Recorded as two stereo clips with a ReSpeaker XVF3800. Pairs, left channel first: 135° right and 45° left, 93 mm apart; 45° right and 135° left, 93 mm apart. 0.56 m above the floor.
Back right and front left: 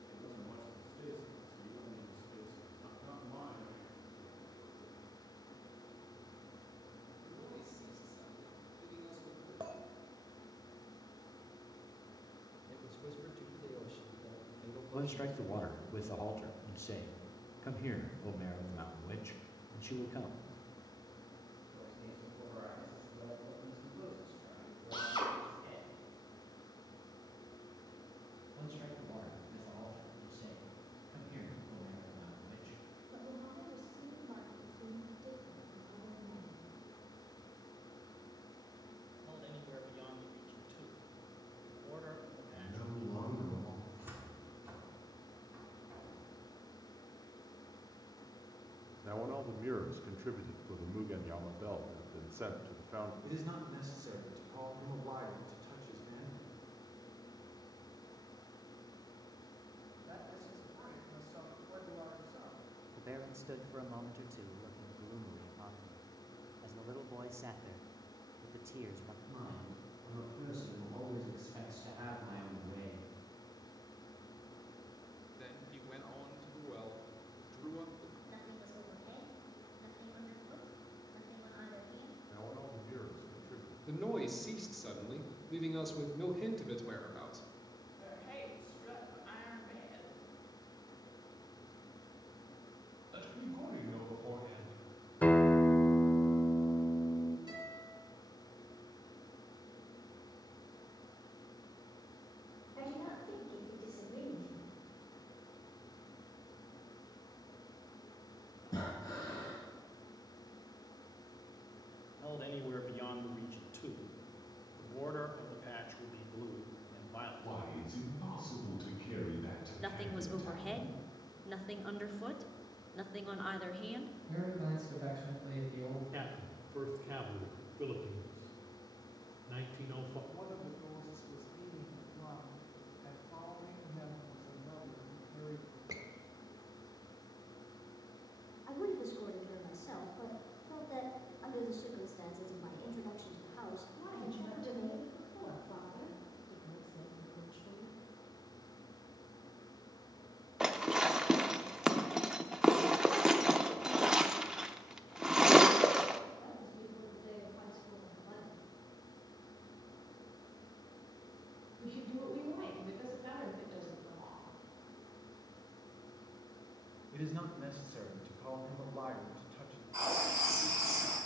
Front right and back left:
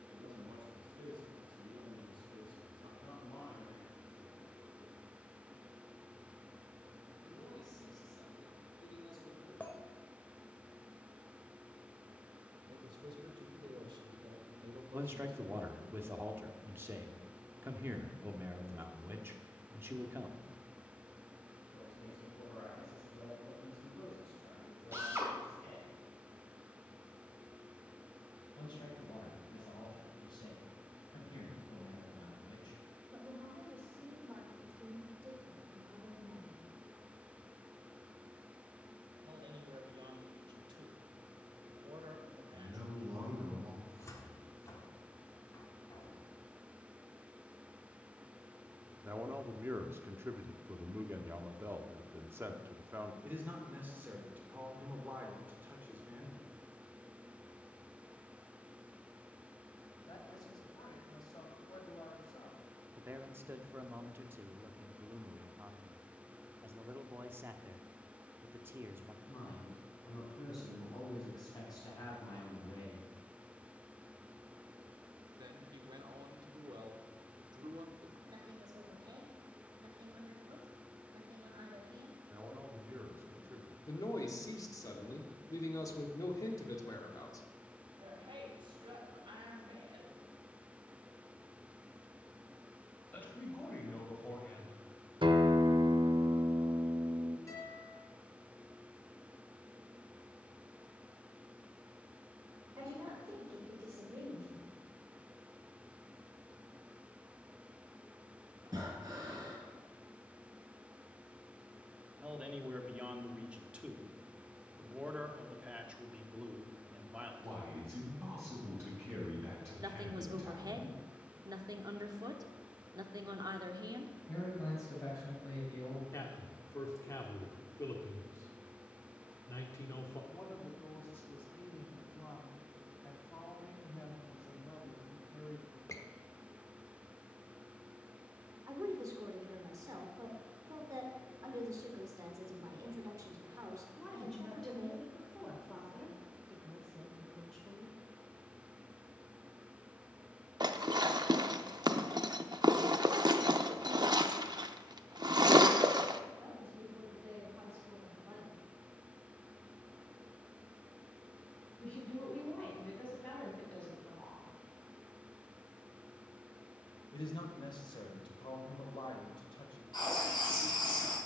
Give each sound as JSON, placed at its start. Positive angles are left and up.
{"t": 0.1, "sound": "a man speaking", "azimuth_deg": 160, "distance_m": 3.5}
{"t": 3.0, "sound": "a man speaking", "azimuth_deg": 5, "distance_m": 3.0}
{"t": 7.2, "sound": "a man speaking", "azimuth_deg": -5, "distance_m": 5.0}
{"t": 9.6, "sound": "a clink", "azimuth_deg": 25, "distance_m": 1.4}
{"t": 12.7, "sound": "a man speaking", "azimuth_deg": 140, "distance_m": 1.6}
{"t": 14.9, "sound": "a man speaking", "azimuth_deg": -175, "distance_m": 1.1}
{"t": 21.7, "sound": "a man speaking", "azimuth_deg": 10, "distance_m": 4.0}
{"t": 24.9, "sound": "a drill", "azimuth_deg": -165, "distance_m": 2.0}
{"t": 28.6, "sound": "a man speaking", "azimuth_deg": -15, "distance_m": 4.0}
{"t": 33.1, "sound": "a woman speaking", "azimuth_deg": 65, "distance_m": 2.0}
{"t": 39.2, "sound": "a man speaking", "azimuth_deg": 115, "distance_m": 1.7}
{"t": 42.5, "sound": "a man speaking", "azimuth_deg": -175, "distance_m": 4.5}
{"t": 43.8, "sound": "a cupboard door", "azimuth_deg": -10, "distance_m": 1.6}
{"t": 49.0, "sound": "a man speaking", "azimuth_deg": 90, "distance_m": 0.9}
{"t": 53.2, "sound": "a man speaking", "azimuth_deg": 70, "distance_m": 2.0}
{"t": 60.1, "sound": "a man speaking", "azimuth_deg": -5, "distance_m": 3.0}
{"t": 63.0, "sound": "a man speaking", "azimuth_deg": 85, "distance_m": 0.8}
{"t": 69.3, "sound": "a woman speaking", "azimuth_deg": -5, "distance_m": 4.5}
{"t": 75.4, "sound": "a man speaking", "azimuth_deg": 140, "distance_m": 1.2}
{"t": 78.3, "sound": "a woman speaking", "azimuth_deg": 105, "distance_m": 2.0}
{"t": 82.3, "sound": "a man speaking", "azimuth_deg": 180, "distance_m": 1.6}
{"t": 83.9, "sound": "a man speaking", "azimuth_deg": -50, "distance_m": 1.5}
{"t": 88.0, "sound": "a woman speaking", "azimuth_deg": 150, "distance_m": 3.5}
{"t": 93.1, "sound": "a man speaking", "azimuth_deg": 25, "distance_m": 3.0}
{"t": 95.2, "sound": "a guitar", "azimuth_deg": 150, "distance_m": 0.6}
{"t": 97.5, "sound": "a guitar", "azimuth_deg": 10, "distance_m": 3.0}
{"t": 102.8, "sound": "a woman speaking", "azimuth_deg": -175, "distance_m": 2.5}
{"t": 108.7, "sound": "breathing", "azimuth_deg": 180, "distance_m": 4.5}
{"t": 112.2, "sound": "a man speaking", "azimuth_deg": -160, "distance_m": 1.2}
{"t": 117.4, "sound": "a man speaking", "azimuth_deg": -165, "distance_m": 4.0}
{"t": 119.8, "sound": "a woman speaking", "azimuth_deg": 135, "distance_m": 1.1}
{"t": 124.3, "sound": "a man speaking", "azimuth_deg": 5, "distance_m": 3.5}
{"t": 126.1, "sound": "a man speaking", "azimuth_deg": -5, "distance_m": 1.6}
{"t": 130.3, "sound": "a woman speaking", "azimuth_deg": -95, "distance_m": 1.4}
{"t": 135.9, "sound": "a squeak", "azimuth_deg": 5, "distance_m": 1.0}
{"t": 138.7, "sound": "a woman speaking", "azimuth_deg": 180, "distance_m": 1.4}
{"t": 143.9, "sound": "a woman speaking", "azimuth_deg": -130, "distance_m": 1.8}
{"t": 150.6, "sound": "dishes clattering", "azimuth_deg": 125, "distance_m": 0.6}
{"t": 156.4, "sound": "a woman speaking", "azimuth_deg": -160, "distance_m": 5.0}
{"t": 161.8, "sound": "a woman speaking", "azimuth_deg": 30, "distance_m": 4.0}
{"t": 167.1, "sound": "a man speaking", "azimuth_deg": -30, "distance_m": 2.0}
{"t": 169.9, "sound": "writing", "azimuth_deg": -10, "distance_m": 5.0}